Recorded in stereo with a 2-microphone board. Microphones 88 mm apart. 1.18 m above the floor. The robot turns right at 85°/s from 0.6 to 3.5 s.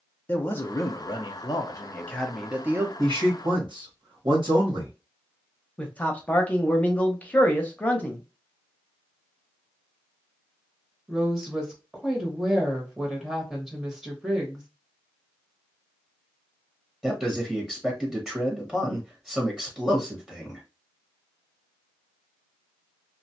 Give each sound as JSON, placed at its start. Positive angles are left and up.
{"t": 0.3, "sound": "a man speaking", "azimuth_deg": 35, "distance_m": 0.6}
{"t": 3.0, "sound": "a man speaking", "azimuth_deg": -130, "distance_m": 1.1}
{"t": 5.8, "sound": "a man speaking", "side_deg": 15, "distance_m": 0.7}
{"t": 11.1, "sound": "a woman speaking", "side_deg": -5, "distance_m": 1.1}
{"t": 17.0, "sound": "a man speaking", "side_deg": -10, "distance_m": 1.1}